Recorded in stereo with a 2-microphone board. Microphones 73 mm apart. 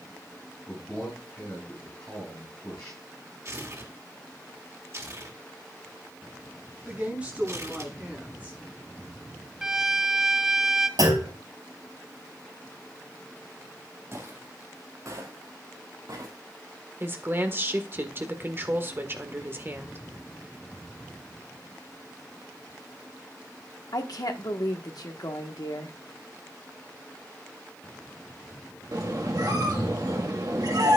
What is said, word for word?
The blunt head of the column pushed. The game's still in my hands. His glance shifted to the control switch under his hand. I can't believe that you're going, dear.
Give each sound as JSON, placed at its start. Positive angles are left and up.
{"t": 0.7, "sound": "a man speaking", "side_deg": 15, "distance_m": 5.5}
{"t": 3.5, "sound": "tearing paper", "side_deg": -45, "distance_m": 1.9}
{"t": 6.8, "sound": "a woman speaking", "side_deg": -15, "distance_m": 7.0}
{"t": 9.6, "sound": "a violin", "side_deg": -5, "distance_m": 0.8}
{"t": 11.0, "sound": "a clunk", "side_deg": -70, "distance_m": 4.0}
{"t": 14.1, "sound": "footsteps", "side_deg": -40, "distance_m": 3.0}
{"t": 17.0, "sound": "a woman speaking", "side_deg": -30, "distance_m": 1.5}
{"t": 23.9, "sound": "a woman speaking", "side_deg": 65, "distance_m": 1.3}
{"t": 28.9, "sound": "a squeak", "side_deg": -55, "distance_m": 1.4}